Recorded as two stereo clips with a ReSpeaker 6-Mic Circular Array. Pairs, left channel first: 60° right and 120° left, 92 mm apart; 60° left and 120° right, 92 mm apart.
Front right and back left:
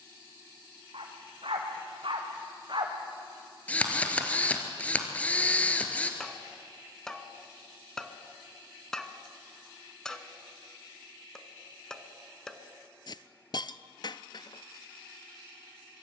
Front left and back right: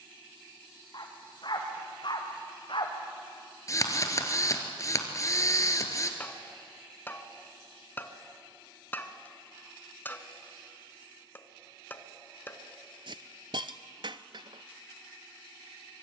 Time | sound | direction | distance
0.9 | a dog barking | 100° left | 4.5 m
3.7 | a drill | 15° left | 2 m
6.2 | tapping | 15° left | 1.5 m
13.1 | a hiss | 95° right | 0.6 m